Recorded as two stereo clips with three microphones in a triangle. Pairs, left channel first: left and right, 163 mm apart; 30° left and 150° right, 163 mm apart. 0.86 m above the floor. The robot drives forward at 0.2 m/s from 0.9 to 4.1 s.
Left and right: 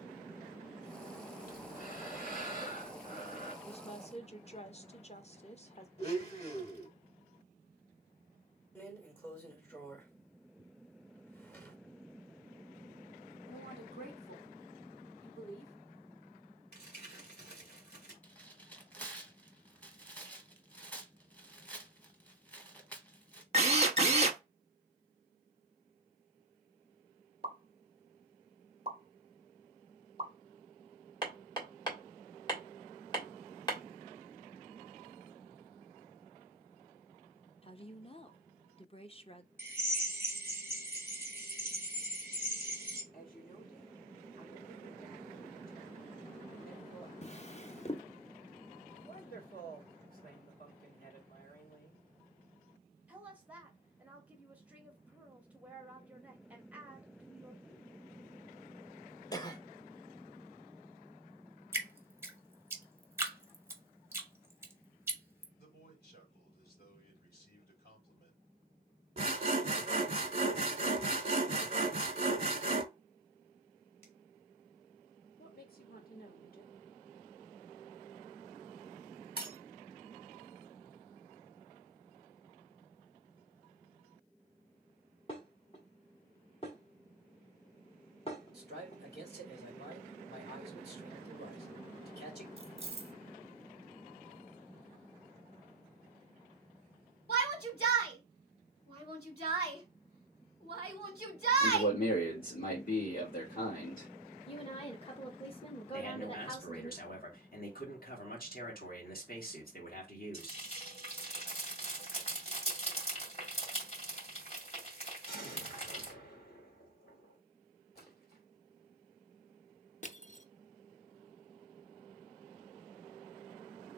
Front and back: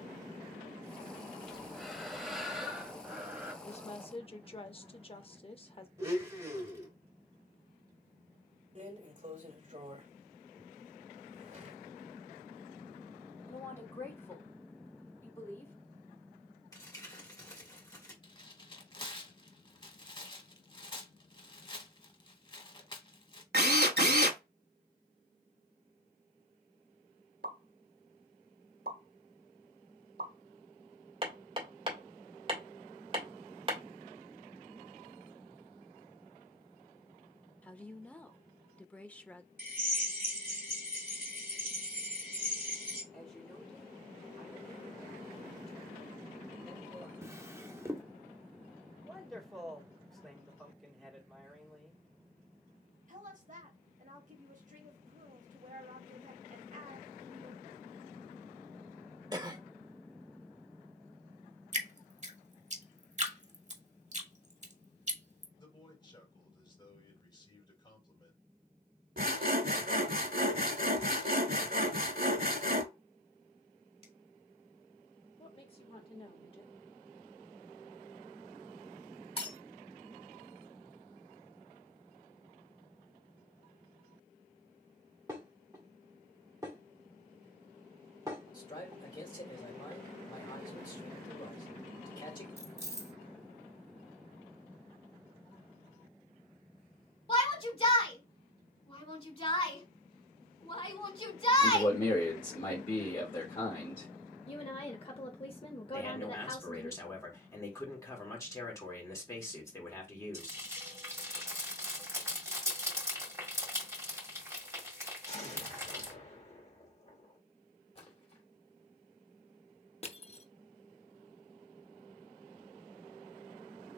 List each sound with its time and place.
1.4 s breathing: 115° left, 1.3 m; by 3.5 s 130° left, 1.5 m
3.6 s a woman speaking: 55° left, 0.6 m; by 5.9 s 65° left, 0.6 m
6.0 s a blender: 140° left, 2.5 m
8.8 s a drawer: 170° left, 1.4 m
13.5 s a woman speaking: 105° left, 2.5 m
16.7 s crumpling: 100° left, 1.8 m
18.2 s tearing paper: 20° left, 0.9 m
23.5 s a drill: 140° right, 0.9 m
27.4 s a pop: 140° right, 1.2 m
31.2 s hammering: 155° left, 1.6 m
37.6 s a woman speaking: 105° left, 0.5 m
39.6 s a drill: 165° right, 1.4 m
43.1 s a woman speaking: 115° left, 2 m
47.2 s a drawer: 140° left, 0.5 m
49.0 s a man speaking: 120° left, 2 m
53.1 s a woman speaking: 170° right, 1.2 m
59.3 s a cough: 150° left, 1.0 m
61.7 s dripping: 160° right, 0.9 m
65.6 s a man speaking: 90° left, 3 m
69.2 s sawing: 140° right, 1.1 m
74.0 s a finger snap: 165° left, 1.8 m
75.4 s a woman speaking: 80° left, 1.4 m
79.4 s breaking glass: 80° left, 3 m
85.3 s dishes clattering: 145° left, 1.8 m
88.5 s a man speaking: 90° left, 2.5 m
92.6 s keys jangling: 145° right, 0.8 m
97.3 s a shout: 85° left, 3 m
101.6 s a man speaking: 80° left, 2.0 m
104.5 s a woman speaking: 60° left, 0.7 m
105.9 s a man speaking: 100° left, 2 m
110.3 s frying: 140° left, 2 m
115.3 s an explosion: 75° left, 1.2 m
118.0 s a splash: 80° left, 2 m
120.0 s crushing: 65° left, 0.5 m